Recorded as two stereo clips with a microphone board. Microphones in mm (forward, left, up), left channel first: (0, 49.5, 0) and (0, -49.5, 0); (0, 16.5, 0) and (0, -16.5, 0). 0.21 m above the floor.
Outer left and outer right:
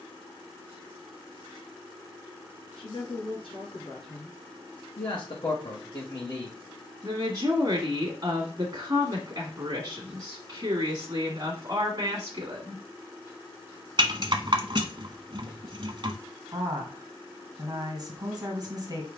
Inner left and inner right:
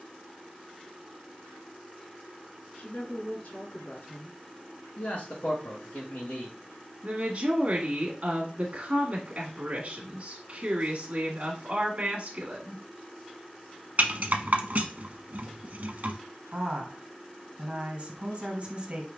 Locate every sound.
2.8 s a woman speaking: 65° left (ahead or behind), 2.5 m
5.0 s a man speaking: 50° left (ahead or behind), 3 m
7.0 s a woman speaking: 40° right (ahead or behind), 1.6 m
14.0 s a rattle: 55° right (ahead or behind), 0.7 m
16.5 s a woman speaking: 40° right (ahead or behind), 1.8 m